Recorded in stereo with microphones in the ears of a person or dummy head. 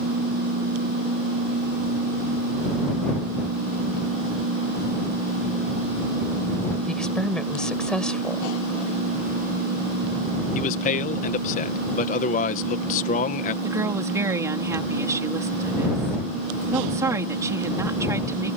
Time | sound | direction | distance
6.9 | a woman speaking | 5° left (ahead or behind) | ?
10.6 | a man speaking | 45° left (ahead or behind) | ?
13.6 | a woman speaking | 15° right (ahead or behind) | ?